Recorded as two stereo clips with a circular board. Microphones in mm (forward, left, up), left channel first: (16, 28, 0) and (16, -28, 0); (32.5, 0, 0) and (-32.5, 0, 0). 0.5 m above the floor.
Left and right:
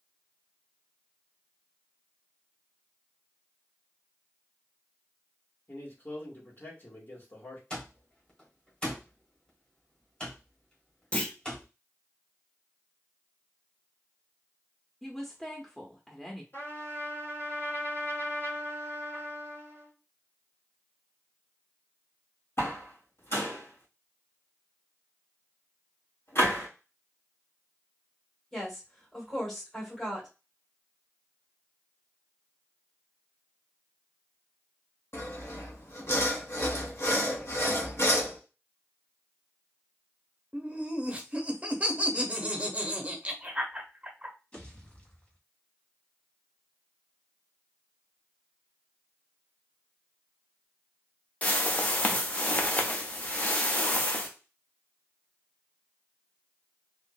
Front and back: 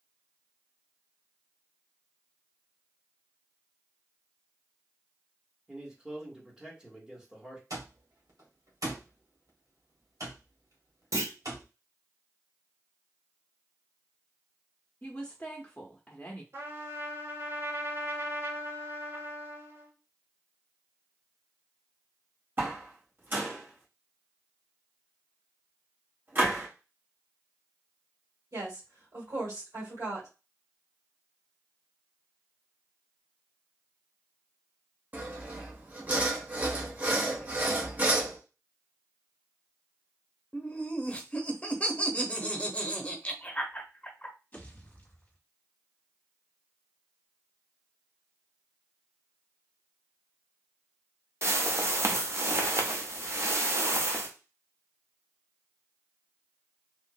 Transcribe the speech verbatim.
He needs clothing to protect him against the harsh... He was thankful at any... Yes, of course, I forgot.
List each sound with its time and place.
5.7 s a man speaking: 105° left, 1.4 m
7.7 s an alarm clock: 165° left, 1.3 m
11.1 s a clunk: 155° left, 0.8 m
15.0 s a woman speaking: 20° left, 0.7 m
16.5 s a trumpet: 140° left, 2.0 m
22.6 s a door slam: 130° left, 2 m
28.5 s a woman speaking: 175° left, 1.9 m
35.1 s sawing: 120° left, 1.0 m
40.5 s laughter: 50° right, 0.8 m
44.5 s a pop: 40° left, 1.1 m
51.4 s a whoosh: 145° left, 0.7 m